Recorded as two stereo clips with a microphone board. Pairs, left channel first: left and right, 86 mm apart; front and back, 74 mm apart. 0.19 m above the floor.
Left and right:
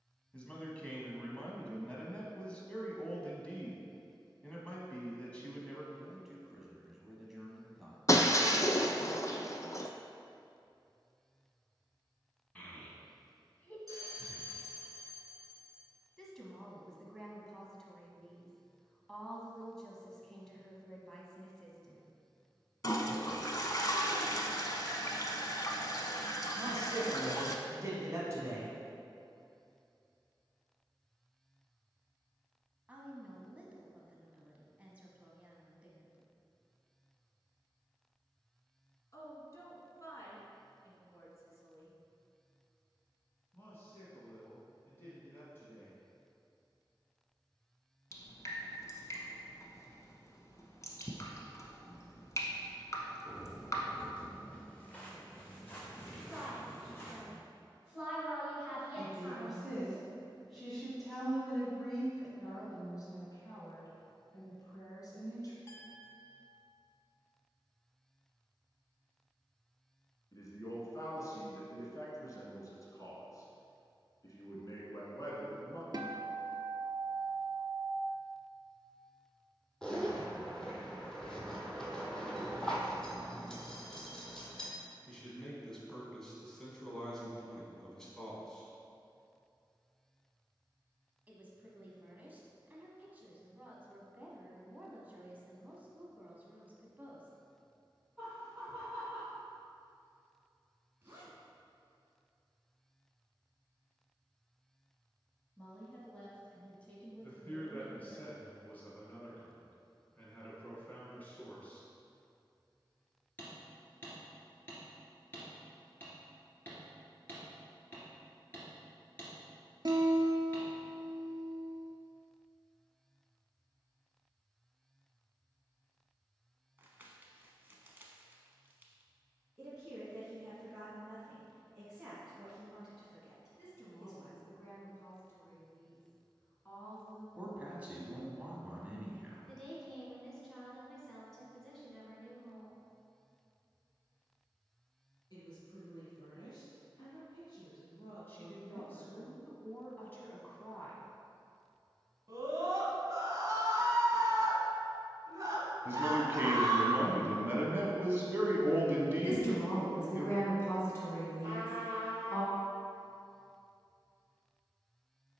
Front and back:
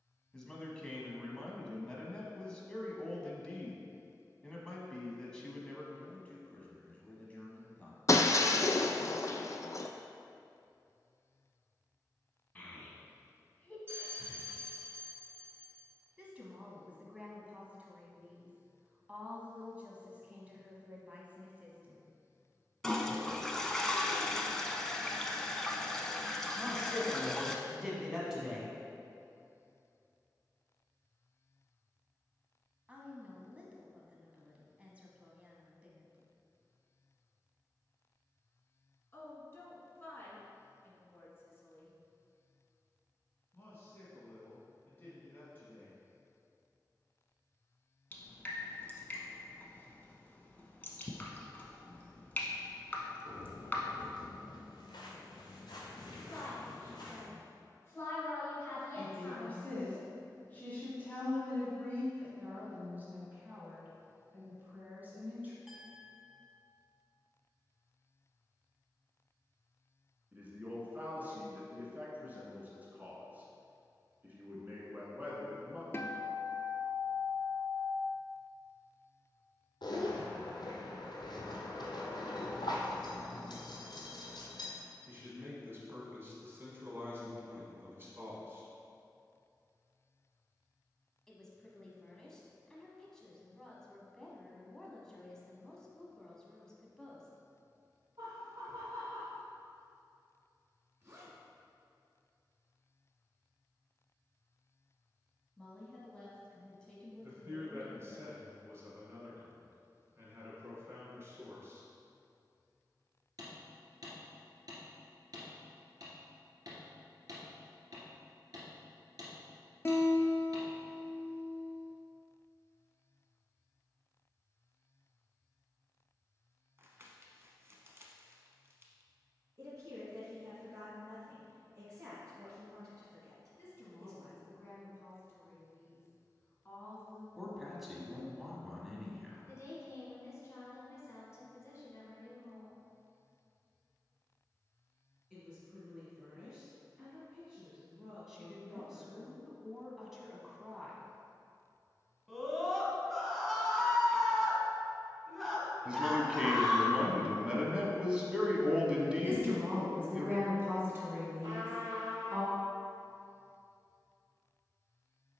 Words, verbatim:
His mother came and reminded him that Annette was very old indeed, and it might be that she would never... The other two prisoners were the German guns. This Dermala was the grand repository of these. All the little Josephs came to her for advice and assistance. I'm sick a little. I didn't get up today. I know little of the nobility, answered Floriana indignantly. Oh, don't fight, implored Cicely. I'm sick a little. I didn't get up today. Fly, she cried. Fly while you have yet if time. If they persist, she should tell them in a grief that Garland was no coward, and the prayers and entreaties. It is the old fallacy that the effect resembles its cause. If you would make wet weather, you must... He should make this purpose the centralizing point of his thoughts. It was prettily furnished, and her pictures and rugs were better and more luxurious than most schoolgirls' rooms could boast. Molly had left and had taken with her... The fear that beset him was of another kind, and had a profounder source. It appeared that he had forgotten nothing, except what he wanted to forget. This Dermala was the grand repository of these. All the little... Poor Patsy wouldn't want one anyhow. The day came when this child and myself took possession of our new home. It was prettily furnished, and her pictures and rugs she did not scream or utter a cry. His mother came and reminded him that Annette was very old indeed. This Dermala was the it grand repository of these. All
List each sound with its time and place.
0.3 s a man speaking: 50° left, 1.0 m
5.9 s a man speaking: 10° right, 1.0 m
8.1 s breaking glass: 40° left, 0.5 m
12.6 s a child speaking: 40° left, 1.2 m
13.9 s a bell: 125° right, 1.4 m
16.2 s a woman speaking: 160° left, 1.0 m
22.8 s a toilet flushing: 80° left, 0.5 m
26.6 s a man speaking: 105° right, 1.4 m
32.9 s a woman speaking: 135° right, 1.0 m
39.1 s a woman speaking: 50° left, 1.6 m
43.5 s a man speaking: 45° left, 1.2 m
48.1 s dripping: 55° left, 0.8 m
53.3 s footsteps: 10° right, 0.9 m; by 57.3 s 25° left, 3.5 m
56.3 s a woman speaking: 10° right, 1.8 m
59.0 s a woman speaking: straight ahead, 1.5 m
62.4 s a woman speaking: 120° left, 2 m
65.7 s a clink: 110° left, 1.0 m
70.3 s a man speaking: 120° left, 1.6 m
75.9 s a guitar: 55° right, 0.6 m
79.8 s a zipper: 5° left, 1.2 m
85.1 s a man speaking: 165° left, 1.4 m
91.3 s a woman speaking: 65° right, 1.1 m
98.2 s laughter: 170° right, 1.5 m
101.0 s a zipper: 140° right, 1.5 m
105.6 s a woman speaking: 55° left, 1.2 m
107.2 s a man speaking: 150° left, 1.6 m
113.4 s hammering: 155° left, 1.9 m
119.8 s a guitar: 60° right, 0.5 m
126.8 s crumpling: 145° right, 0.8 m
129.6 s a woman speaking: 170° right, 1.5 m
133.6 s a woman speaking: 40° left, 1.5 m
137.3 s a man speaking: 100° right, 1.0 m
139.5 s a woman speaking: 5° left, 1.8 m
145.3 s a woman speaking: 85° left, 1.8 m
148.3 s a woman speaking: 100° left, 1.1 m
152.3 s a scream: 90° right, 1.4 m
155.8 s a man speaking: 115° right, 1.1 m
159.2 s a woman speaking: 135° left, 1.8 m
161.4 s a trumpet: 150° right, 2 m